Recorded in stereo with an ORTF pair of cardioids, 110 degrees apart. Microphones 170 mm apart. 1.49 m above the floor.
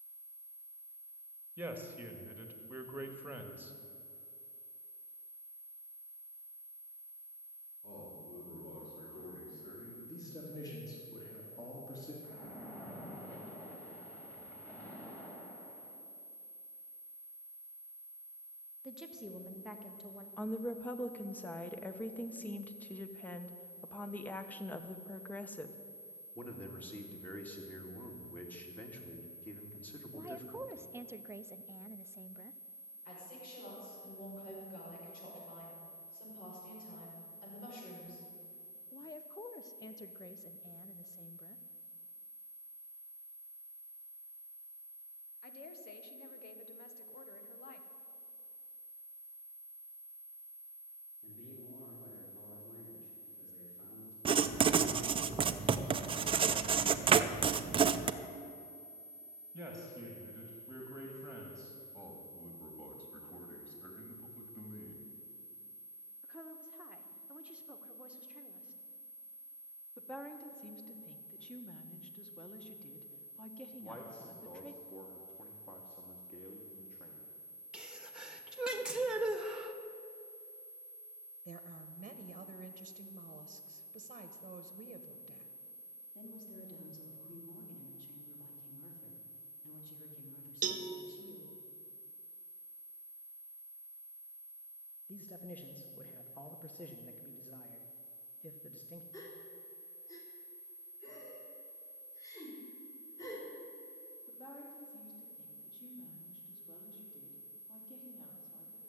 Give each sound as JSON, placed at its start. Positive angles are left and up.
{"t": 1.6, "sound": "a man speaking", "azimuth_deg": -10, "distance_m": 1.8}
{"t": 7.8, "sound": "a man speaking", "azimuth_deg": 50, "distance_m": 5.5}
{"t": 10.1, "sound": "a man speaking", "azimuth_deg": 20, "distance_m": 3.0}
{"t": 12.2, "sound": "a splash", "azimuth_deg": 5, "distance_m": 3.5}
{"t": 18.8, "sound": "a woman speaking", "azimuth_deg": -5, "distance_m": 1.2}
{"t": 20.4, "sound": "a woman speaking", "azimuth_deg": 10, "distance_m": 1.1}
{"t": 26.4, "sound": "a man speaking", "azimuth_deg": 10, "distance_m": 2.5}
{"t": 30.1, "sound": "a woman speaking", "azimuth_deg": -15, "distance_m": 0.6}
{"t": 33.0, "sound": "a woman speaking", "azimuth_deg": 55, "distance_m": 6.0}
{"t": 38.9, "sound": "a woman speaking", "azimuth_deg": 20, "distance_m": 0.9}
{"t": 45.4, "sound": "a woman speaking", "azimuth_deg": 70, "distance_m": 1.3}
{"t": 51.2, "sound": "a man speaking", "azimuth_deg": 50, "distance_m": 3.5}
{"t": 54.2, "sound": "writing", "azimuth_deg": -30, "distance_m": 0.6}
{"t": 57.1, "sound": "a cupboard door", "azimuth_deg": -35, "distance_m": 0.6}
{"t": 59.5, "sound": "a man speaking", "azimuth_deg": 0, "distance_m": 3.0}
{"t": 61.9, "sound": "a man speaking", "azimuth_deg": 5, "distance_m": 3.5}
{"t": 66.2, "sound": "a woman speaking", "azimuth_deg": -5, "distance_m": 1.5}
{"t": 70.0, "sound": "a woman speaking", "azimuth_deg": 5, "distance_m": 1.6}
{"t": 73.7, "sound": "a man speaking", "azimuth_deg": 10, "distance_m": 1.7}
{"t": 77.7, "sound": "a sneeze", "azimuth_deg": -5, "distance_m": 1.8}
{"t": 81.5, "sound": "a woman speaking", "azimuth_deg": -50, "distance_m": 1.1}
{"t": 86.2, "sound": "a woman speaking", "azimuth_deg": 55, "distance_m": 3.0}
{"t": 90.6, "sound": "a cowbell", "azimuth_deg": -50, "distance_m": 1.1}
{"t": 95.1, "sound": "a man speaking", "azimuth_deg": 10, "distance_m": 1.2}
{"t": 99.1, "sound": "a gasp", "azimuth_deg": 20, "distance_m": 4.0}
{"t": 104.3, "sound": "a woman speaking", "azimuth_deg": 30, "distance_m": 4.0}